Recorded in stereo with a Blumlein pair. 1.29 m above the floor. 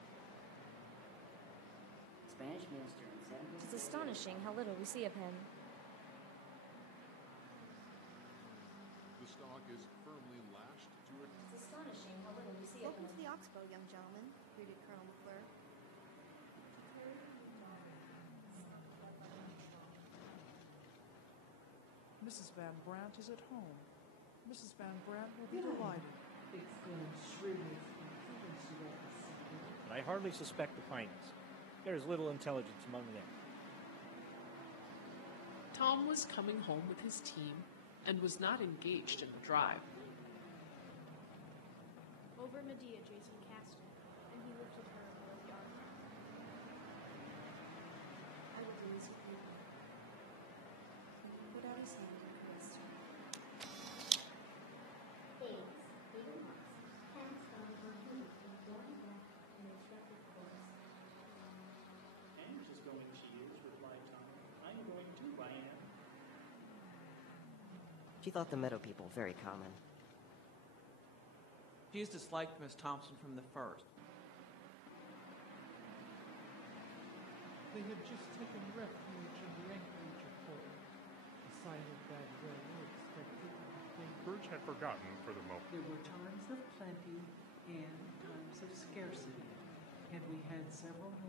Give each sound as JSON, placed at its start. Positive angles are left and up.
{"t": 2.3, "sound": "a man speaking", "azimuth_deg": -10, "distance_m": 2.5}
{"t": 3.6, "sound": "a woman speaking", "azimuth_deg": -40, "distance_m": 0.6}
{"t": 9.2, "sound": "a man speaking", "azimuth_deg": -5, "distance_m": 1.9}
{"t": 11.4, "sound": "a woman speaking", "azimuth_deg": 10, "distance_m": 8.5}
{"t": 12.8, "sound": "a woman speaking", "azimuth_deg": -50, "distance_m": 0.9}
{"t": 16.7, "sound": "a woman speaking", "azimuth_deg": -65, "distance_m": 2.5}
{"t": 22.2, "sound": "a woman speaking", "azimuth_deg": 50, "distance_m": 0.7}
{"t": 25.5, "sound": "a woman speaking", "azimuth_deg": 0, "distance_m": 3.5}
{"t": 29.9, "sound": "a man speaking", "azimuth_deg": -15, "distance_m": 0.5}
{"t": 35.7, "sound": "a woman speaking", "azimuth_deg": 65, "distance_m": 0.7}
{"t": 42.4, "sound": "a woman speaking", "azimuth_deg": 30, "distance_m": 1.9}
{"t": 48.5, "sound": "a woman speaking", "azimuth_deg": -65, "distance_m": 2.0}
{"t": 53.3, "sound": "a camera shutter", "azimuth_deg": -20, "distance_m": 0.5}
{"t": 55.4, "sound": "a woman speaking", "azimuth_deg": 35, "distance_m": 5.5}
{"t": 62.4, "sound": "a man speaking", "azimuth_deg": -60, "distance_m": 3.5}
{"t": 68.2, "sound": "a man speaking", "azimuth_deg": 25, "distance_m": 0.6}
{"t": 71.9, "sound": "a woman speaking", "azimuth_deg": -5, "distance_m": 1.4}
{"t": 77.7, "sound": "a man speaking", "azimuth_deg": -20, "distance_m": 1.5}
{"t": 84.3, "sound": "a man speaking", "azimuth_deg": -20, "distance_m": 0.7}
{"t": 85.7, "sound": "a woman speaking", "azimuth_deg": 15, "distance_m": 3.0}